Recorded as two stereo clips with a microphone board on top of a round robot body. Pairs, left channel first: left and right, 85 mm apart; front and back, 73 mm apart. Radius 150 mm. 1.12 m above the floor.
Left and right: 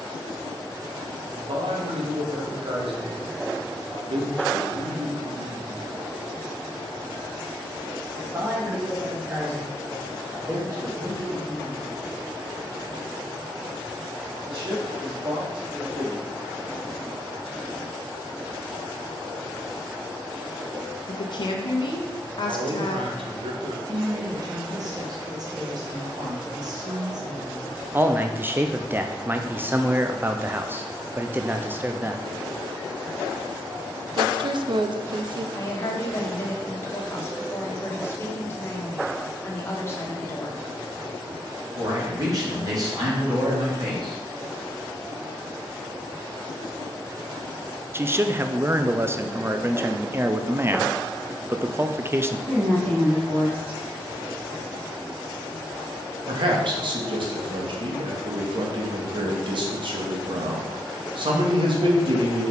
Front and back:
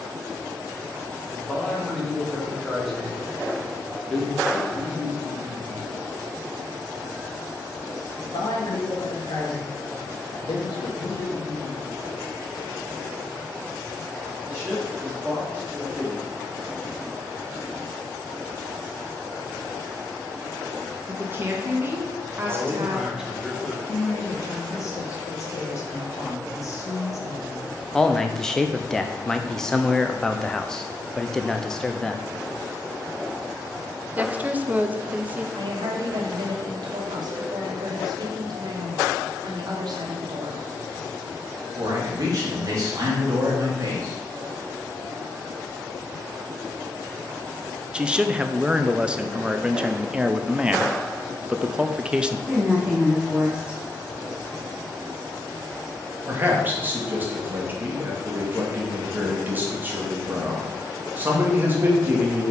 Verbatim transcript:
All night, the shape of death might be somewhere about the house, but it did not disturb them. Dexter's mode, please. I had already been admitted into the hospital and heard her speaking to my mom on the other side of the door. Before I could reach them, they slammed the door in my face. She should have learned a lesson from her adventure in the air with the man, but the qualifications... There's nothing in the forest. Perhaps, suggested Frenchie, after reflecting in a very disconcerted brow, somebody has been giving you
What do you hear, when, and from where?
1.4 s a man speaking: 85° right, 1.9 m
8.2 s a man speaking: 20° right, 1.8 m
14.4 s a man speaking: 110° right, 3 m
21.1 s a woman speaking: 120° left, 1.2 m
22.4 s a man speaking: 100° right, 1.3 m
23.9 s a woman speaking: 45° right, 1.8 m
27.9 s a man speaking: 75° right, 0.6 m
34.2 s a woman speaking: 115° right, 0.6 m
35.5 s a woman speaking: 155° left, 1.4 m
41.8 s a man speaking: 135° right, 2.5 m
47.9 s a man speaking: 115° right, 0.6 m
52.5 s a woman speaking: 105° right, 2 m
56.3 s a man speaking: 115° right, 1.5 m